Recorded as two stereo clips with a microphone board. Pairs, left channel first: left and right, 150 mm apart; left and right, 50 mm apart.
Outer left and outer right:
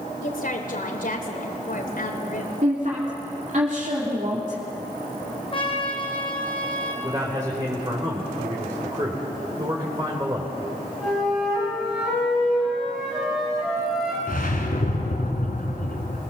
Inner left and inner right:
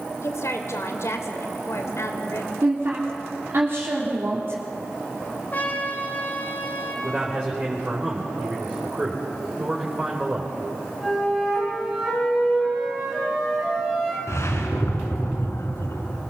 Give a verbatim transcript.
Kick-started John Jackson before it's out of the ring. In fact, I'm sure he won't. Without hesitating for a moment, he released the crew, who were confined below.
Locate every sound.
0.2 s a woman speaking: 70° left (ahead or behind), 3 m
2.6 s a woman speaking: 55° right (ahead or behind), 3 m
5.5 s a trumpet: 35° left (ahead or behind), 3.5 m
7.0 s a man speaking: 25° right (ahead or behind), 3 m
11.0 s a flute: centre (ahead or behind), 9.5 m
14.3 s a whoosh: 75° left (ahead or behind), 3 m